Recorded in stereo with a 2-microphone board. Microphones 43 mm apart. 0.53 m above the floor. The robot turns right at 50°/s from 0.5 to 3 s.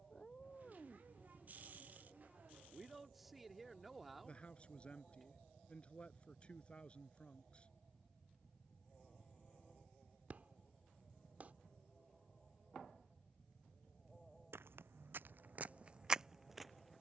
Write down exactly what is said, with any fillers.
We don't see it here nohow. The house was empty, and to let for two thousand francs.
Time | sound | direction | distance
0.1 | a cat meowing | 160° left | ?
2.7 | a man speaking | 10° right (ahead or behind) | ?
4.2 | a man speaking | 25° left (ahead or behind) | ?
10.3 | an explosion | 40° right (ahead or behind) | ?
14.5 | footsteps | 70° right (ahead or behind) | ?